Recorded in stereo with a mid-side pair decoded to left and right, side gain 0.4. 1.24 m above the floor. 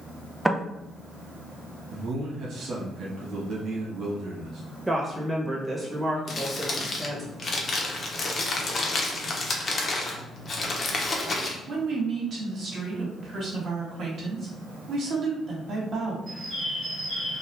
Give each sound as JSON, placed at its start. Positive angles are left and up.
{"t": 0.5, "sound": "knocking", "azimuth_deg": -10, "distance_m": 0.6}
{"t": 1.9, "sound": "a man speaking", "azimuth_deg": -65, "distance_m": 1.2}
{"t": 4.9, "sound": "a woman speaking", "azimuth_deg": -15, "distance_m": 1.2}
{"t": 6.3, "sound": "crumpling", "azimuth_deg": 45, "distance_m": 0.7}
{"t": 11.7, "sound": "a woman speaking", "azimuth_deg": -55, "distance_m": 1.4}
{"t": 16.3, "sound": "a bird", "azimuth_deg": -45, "distance_m": 1.7}